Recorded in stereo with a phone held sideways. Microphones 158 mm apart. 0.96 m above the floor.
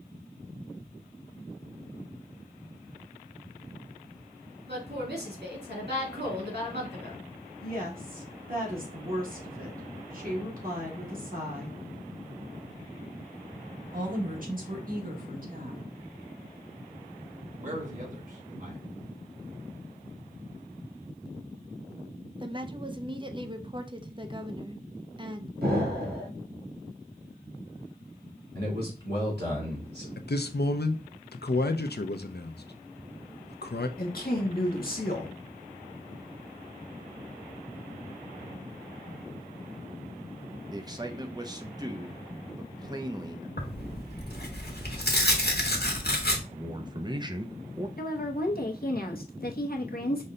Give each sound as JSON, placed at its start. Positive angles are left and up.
{"t": 4.7, "sound": "a woman speaking", "side_deg": -80, "distance_m": 2.5}
{"t": 7.6, "sound": "a woman speaking", "side_deg": -55, "distance_m": 1.9}
{"t": 13.9, "sound": "a woman speaking", "side_deg": -55, "distance_m": 1.5}
{"t": 17.6, "sound": "a man speaking", "side_deg": -45, "distance_m": 1.9}
{"t": 22.4, "sound": "a woman speaking", "side_deg": -30, "distance_m": 0.5}
{"t": 25.6, "sound": "an explosion", "side_deg": -65, "distance_m": 1.7}
{"t": 28.6, "sound": "a man speaking", "side_deg": -75, "distance_m": 3.0}
{"t": 30.2, "sound": "a man speaking", "side_deg": 75, "distance_m": 0.6}
{"t": 34.0, "sound": "a woman speaking", "side_deg": 60, "distance_m": 1.6}
{"t": 40.7, "sound": "a man speaking", "side_deg": -25, "distance_m": 0.7}
{"t": 43.6, "sound": "tearing paper", "side_deg": 70, "distance_m": 1.2}
{"t": 46.5, "sound": "a man speaking", "side_deg": -25, "distance_m": 0.5}
{"t": 48.0, "sound": "a woman speaking", "side_deg": 65, "distance_m": 0.8}